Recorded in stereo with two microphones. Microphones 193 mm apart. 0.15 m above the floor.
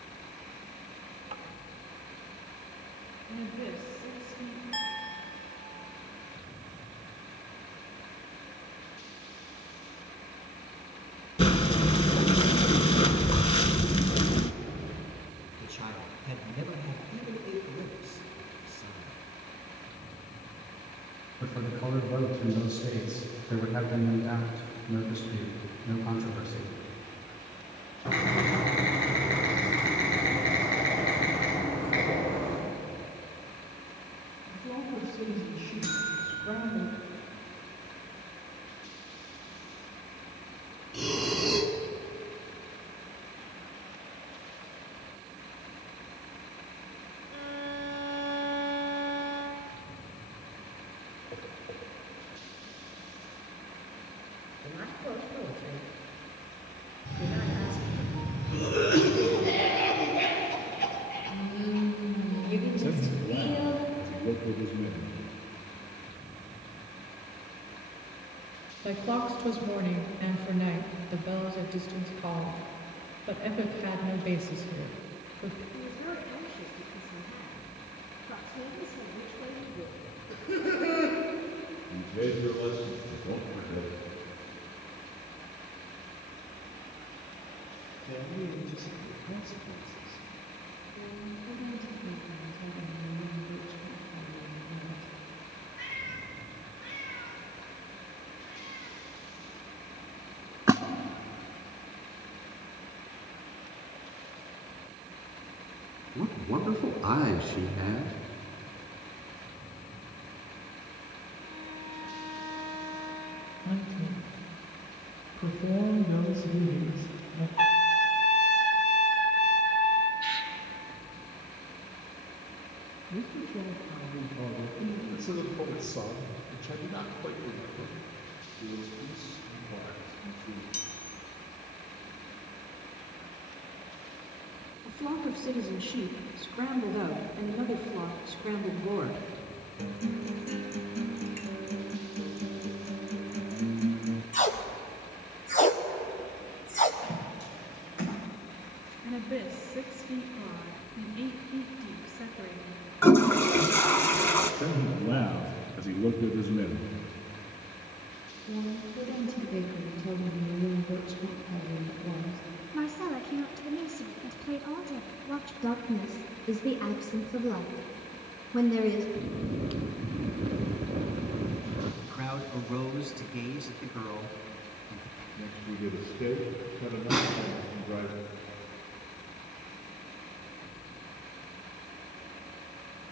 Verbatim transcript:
And this sixty. The child had never had even a glimpse of the sun. But for the colored votes in those states, there would have been no doubt, no dispute, no controversy. A flock of citizen sheep scrambled. You're not to quote poetry. You're not asking. mm, you can just feel. As he worked with his men. By clocks 'twas morning, and for night the bells at distance called. But epic had no basis here. For he was very anxious to kiss my hand. Octavius had which way he would. You've had your lesson, so don't forget it. Can we anticipate consequences? Um, we're going to take them and tell them the young birch can't fly away in the night. What wonderful eyes she has. nineteen. Perform those duties. Mister Jack Henry Barber. This is a poet's song, which I do not quite remember. Feels peace and quiet and truth. A flock of citizen sheep scrambled out, and another flock scrambled forward. An abyss six feet broad and eight feet deep separated them. Then he laughed as he looked at his men. Warren, go down to the bakery and tell them the young birch can't fly away but flies. Marcella came up to the nursery and played all day. Watch. Darkness is the absence of light. When there is... The crowd arose to gaze at the girl. Next we get a steak, cut a knife, and drive it.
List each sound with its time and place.
1.3 s tapping: 40° right (ahead or behind), 1.0 m
3.3 s a woman speaking: 45° left (ahead or behind), 3.5 m
4.7 s a clink: 5° left (ahead or behind), 2 m
11.4 s breathing: 30° left (ahead or behind), 0.5 m
15.6 s a man speaking: 35° right (ahead or behind), 1.4 m
21.4 s a man speaking: 15° left (ahead or behind), 5.5 m
28.1 s typing on a keyboard: 30° left (ahead or behind), 6.5 m
34.5 s a woman speaking: 35° left (ahead or behind), 6.5 m
35.8 s a buzzer: 60° left (ahead or behind), 4 m
40.9 s breathing: centre (ahead or behind), 1.4 m
47.3 s a violin: 85° right, 1.0 m
51.3 s tapping: 65° left (ahead or behind), 2.5 m
54.6 s a woman speaking: 5° right (ahead or behind), 1.8 m
57.0 s a cough: 55° left (ahead or behind), 3.5 m
62.8 s a man speaking: 50° left (ahead or behind), 3 m
68.8 s a woman speaking: 30° right (ahead or behind), 2 m
75.7 s a man speaking: 30° left (ahead or behind), 1.7 m
80.3 s laughter: 55° left (ahead or behind), 6.5 m
81.9 s a man speaking: 55° left (ahead or behind), 3 m
88.1 s a man speaking: 55° left (ahead or behind), 3.5 m
91.0 s a woman speaking: 45° left (ahead or behind), 3.5 m
95.8 s a cat meowing: 80° left, 7 m
100.7 s a splash: 15° right (ahead or behind), 0.7 m
106.2 s a man speaking: 25° right (ahead or behind), 1.3 m
111.4 s a violin: 50° left (ahead or behind), 7 m
113.7 s a woman speaking: 45° left (ahead or behind), 3.5 m
117.6 s a trumpet: 35° left (ahead or behind), 1.3 m
120.2 s a bird: 55° right (ahead or behind), 1.2 m
123.1 s a man speaking: 30° left (ahead or behind), 1.7 m
124.8 s a man speaking: 20° left (ahead or behind), 3 m
128.6 s a man speaking: 60° left (ahead or behind), 4 m
130.7 s a chime: 50° left (ahead or behind), 1.0 m
134.8 s a woman speaking: 25° right (ahead or behind), 1.2 m
139.8 s a guitar: 35° right (ahead or behind), 0.7 m
144.3 s tape being pulled: 40° left (ahead or behind), 0.9 m
147.0 s footsteps: 60° left (ahead or behind), 5 m; by 148.9 s 85° left, 6 m
149.0 s a woman speaking: 5° right (ahead or behind), 2.5 m
153.0 s a toilet flushing: 10° left (ahead or behind), 0.8 m
154.6 s a man speaking: 15° left (ahead or behind), 1.7 m
158.5 s a woman speaking: 50° left (ahead or behind), 3.5 m
162.7 s a woman speaking: centre (ahead or behind), 1.3 m
165.6 s a woman speaking: 20° left (ahead or behind), 1.8 m
169.2 s snoring: 35° right (ahead or behind), 0.7 m
172.0 s a man speaking: 5° right (ahead or behind), 1.3 m
175.4 s a man speaking: 45° left (ahead or behind), 2.5 m
177.1 s a snare drum: centre (ahead or behind), 1.5 m